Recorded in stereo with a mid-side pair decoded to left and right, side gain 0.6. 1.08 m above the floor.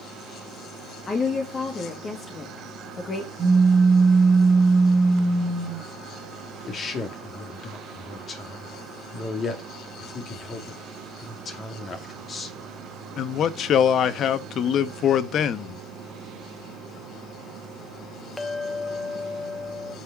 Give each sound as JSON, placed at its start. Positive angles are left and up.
{"t": 1.1, "sound": "a woman speaking", "azimuth_deg": 40, "distance_m": 1.8}
{"t": 3.4, "sound": "a pop", "azimuth_deg": -35, "distance_m": 1.5}
{"t": 6.7, "sound": "a man speaking", "azimuth_deg": 45, "distance_m": 2.5}
{"t": 13.2, "sound": "a man speaking", "azimuth_deg": 55, "distance_m": 1.1}
{"t": 18.4, "sound": "a clink", "azimuth_deg": 15, "distance_m": 1.1}